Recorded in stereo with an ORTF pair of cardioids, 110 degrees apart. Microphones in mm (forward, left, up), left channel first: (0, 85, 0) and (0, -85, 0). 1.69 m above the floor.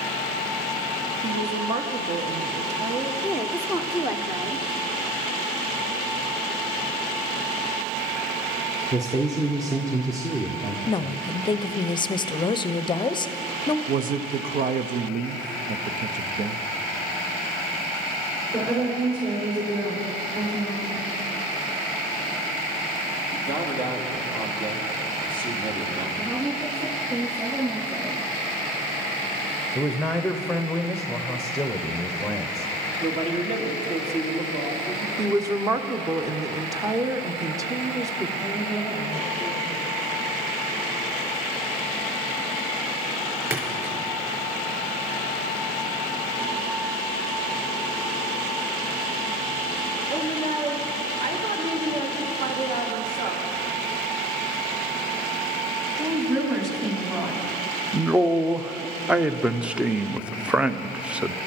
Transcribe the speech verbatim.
There's a marker in it, right? Here, this won't do like that. Has Stacy been sent in to see you? No one can think of me as Mister Rosier does. No. Was it the cry of relief at the touch of death? The other answer is a girl. Not without um, death. There was neither friendliness nor hostility in his glance. Nobody remembered towards his football. He was remarkable in the entire and continuous preparing. Oh, you know, I thought maybe I could find it out myself. Rumors came abroad. No, I had been staying with a friend, said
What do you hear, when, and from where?
1.2 s a woman speaking: 40° right, 1.5 m
3.2 s a woman speaking: 10° right, 1.0 m
8.9 s a man speaking: 20° right, 1.2 m
10.9 s a woman speaking: 30° left, 0.7 m
13.9 s a man speaking: 55° right, 0.8 m
18.5 s a woman speaking: 35° right, 5.5 m
23.3 s a man speaking: 55° right, 3.5 m
26.2 s a woman speaking: 15° right, 4 m
29.8 s a man speaking: straight ahead, 1.0 m
33.0 s a man speaking: 40° right, 2.5 m
35.2 s a woman speaking: 20° right, 1.3 m
38.4 s a woman speaking: 25° right, 4.5 m
43.5 s a splash: 15° right, 5 m
50.1 s a woman speaking: 55° right, 3.5 m
56.0 s a woman speaking: 25° right, 4.5 m
57.9 s a man speaking: 5° right, 0.7 m